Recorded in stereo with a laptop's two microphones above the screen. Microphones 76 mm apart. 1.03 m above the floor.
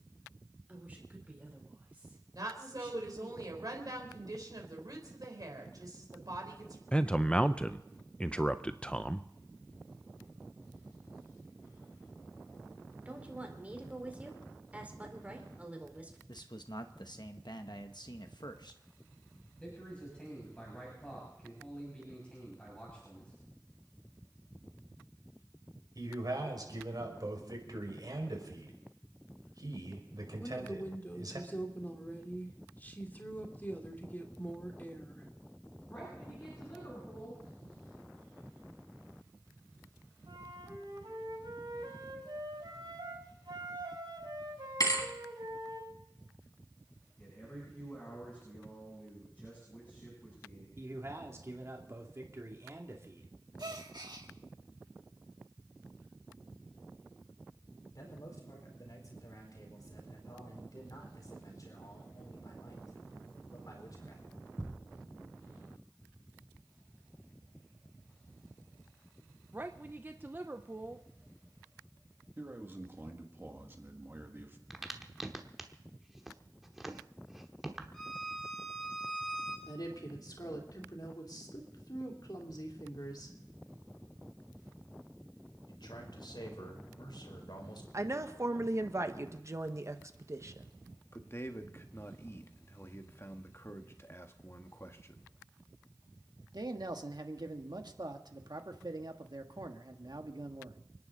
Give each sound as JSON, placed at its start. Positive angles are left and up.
{"t": 0.7, "sound": "a woman speaking", "side_deg": -20, "distance_m": 4.0}
{"t": 2.3, "sound": "a woman speaking", "side_deg": -55, "distance_m": 3.5}
{"t": 6.9, "sound": "a man speaking", "side_deg": 15, "distance_m": 0.6}
{"t": 13.1, "sound": "a woman speaking", "side_deg": -20, "distance_m": 4.5}
{"t": 16.3, "sound": "a man speaking", "side_deg": 70, "distance_m": 1.0}
{"t": 19.6, "sound": "a man speaking", "side_deg": 15, "distance_m": 6.5}
{"t": 25.9, "sound": "a man speaking", "side_deg": -55, "distance_m": 5.5}
{"t": 30.4, "sound": "a woman speaking", "side_deg": 25, "distance_m": 2.5}
{"t": 35.9, "sound": "a woman speaking", "side_deg": 30, "distance_m": 9.5}
{"t": 40.3, "sound": "a flute", "side_deg": -75, "distance_m": 5.5}
{"t": 44.8, "sound": "a thud", "side_deg": 50, "distance_m": 3.0}
{"t": 47.2, "sound": "a man speaking", "side_deg": 20, "distance_m": 8.5}
{"t": 50.8, "sound": "a man speaking", "side_deg": -35, "distance_m": 2.5}
{"t": 53.6, "sound": "a gasp", "side_deg": -70, "distance_m": 2.5}
{"t": 58.0, "sound": "a man speaking", "side_deg": 55, "distance_m": 4.5}
{"t": 64.6, "sound": "a thud", "side_deg": -20, "distance_m": 1.8}
{"t": 69.5, "sound": "a woman speaking", "side_deg": -30, "distance_m": 0.7}
{"t": 72.4, "sound": "a man speaking", "side_deg": -30, "distance_m": 1.9}
{"t": 74.7, "sound": "a crack", "side_deg": -5, "distance_m": 1.1}
{"t": 77.9, "sound": "a violin", "side_deg": 10, "distance_m": 8.5}
{"t": 79.7, "sound": "a woman speaking", "side_deg": 60, "distance_m": 3.0}
{"t": 85.7, "sound": "a man speaking", "side_deg": 75, "distance_m": 4.0}
{"t": 87.9, "sound": "a woman speaking", "side_deg": -40, "distance_m": 1.3}
{"t": 91.1, "sound": "a man speaking", "side_deg": 35, "distance_m": 1.6}
{"t": 96.5, "sound": "a man speaking", "side_deg": -65, "distance_m": 1.5}